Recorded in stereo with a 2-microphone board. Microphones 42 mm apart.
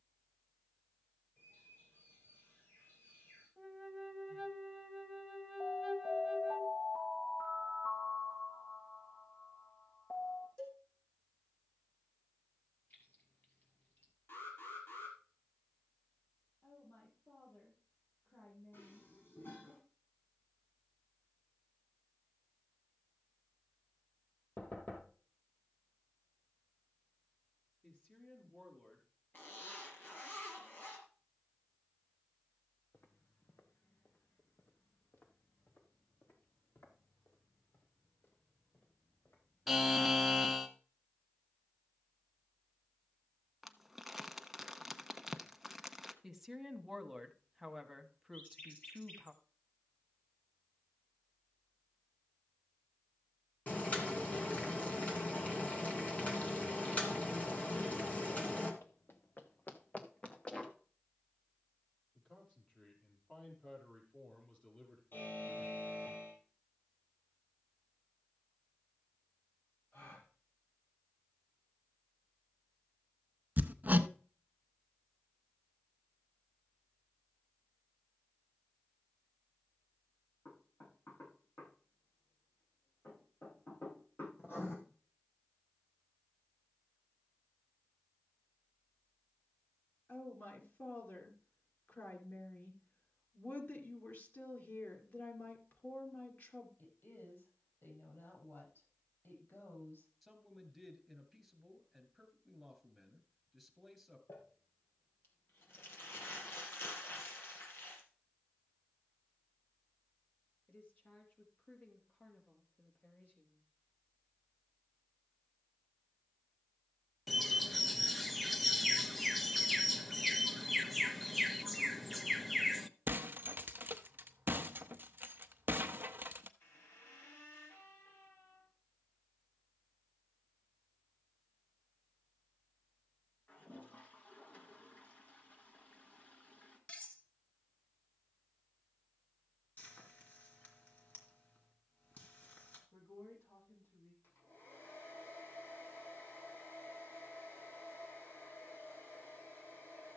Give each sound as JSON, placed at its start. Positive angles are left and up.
{"t": 1.4, "sound": "a bird", "side_deg": 65, "distance_m": 4.5}
{"t": 3.6, "sound": "a flute", "side_deg": -5, "distance_m": 1.1}
{"t": 5.6, "sound": "an alarm", "side_deg": 50, "distance_m": 6.0}
{"t": 10.6, "sound": "a cowbell", "side_deg": 30, "distance_m": 4.0}
{"t": 12.9, "sound": "keys jangling", "side_deg": 45, "distance_m": 2.5}
{"t": 14.3, "sound": "an alarm", "side_deg": 75, "distance_m": 7.0}
{"t": 16.6, "sound": "a woman speaking", "side_deg": 75, "distance_m": 4.0}
{"t": 18.7, "sound": "dishes clattering", "side_deg": 65, "distance_m": 7.0}
{"t": 24.6, "sound": "knocking", "side_deg": 50, "distance_m": 3.0}
{"t": 27.8, "sound": "a woman speaking", "side_deg": 30, "distance_m": 3.5}
{"t": 29.3, "sound": "a zipper", "side_deg": 60, "distance_m": 4.0}
{"t": 32.9, "sound": "footsteps", "side_deg": 80, "distance_m": 2.0}
{"t": 39.7, "sound": "a buzzer", "side_deg": 0, "distance_m": 1.1}
{"t": 43.6, "sound": "crumpling", "side_deg": -5, "distance_m": 0.7}
{"t": 46.2, "sound": "a woman speaking", "side_deg": -5, "distance_m": 1.1}
{"t": 48.3, "sound": "a bird", "side_deg": 40, "distance_m": 5.5}
{"t": 53.7, "sound": "boiling", "side_deg": 40, "distance_m": 2.5}
{"t": 58.8, "sound": "running footsteps", "side_deg": 75, "distance_m": 1.1}
{"t": 62.1, "sound": "a man speaking", "side_deg": 35, "distance_m": 4.5}
{"t": 65.1, "sound": "a buzzer", "side_deg": 60, "distance_m": 6.5}
{"t": 69.9, "sound": "a gasp", "side_deg": 80, "distance_m": 3.5}
{"t": 73.6, "sound": "hammering", "side_deg": -45, "distance_m": 0.7}
{"t": 80.5, "sound": "knocking", "side_deg": 85, "distance_m": 9.0}
{"t": 84.4, "sound": "writing", "side_deg": 75, "distance_m": 3.5}
{"t": 90.1, "sound": "a woman speaking", "side_deg": 55, "distance_m": 3.0}
{"t": 96.8, "sound": "a woman speaking", "side_deg": 65, "distance_m": 6.0}
{"t": 100.2, "sound": "a man speaking", "side_deg": 5, "distance_m": 2.5}
{"t": 104.3, "sound": "crumpling", "side_deg": 75, "distance_m": 4.0}
{"t": 110.7, "sound": "a woman speaking", "side_deg": 45, "distance_m": 4.0}
{"t": 117.3, "sound": "a bird", "side_deg": 5, "distance_m": 0.6}
{"t": 123.1, "sound": "breaking glass", "side_deg": -60, "distance_m": 0.7}
{"t": 126.6, "sound": "a squeak", "side_deg": 70, "distance_m": 1.9}
{"t": 133.5, "sound": "a toilet flushing", "side_deg": 40, "distance_m": 1.9}
{"t": 136.9, "sound": "cutlery clinking", "side_deg": 35, "distance_m": 2.0}
{"t": 139.8, "sound": "frying", "side_deg": 50, "distance_m": 2.5}
{"t": 142.9, "sound": "a woman speaking", "side_deg": 80, "distance_m": 7.0}
{"t": 144.2, "sound": "a hair dryer", "side_deg": 80, "distance_m": 8.0}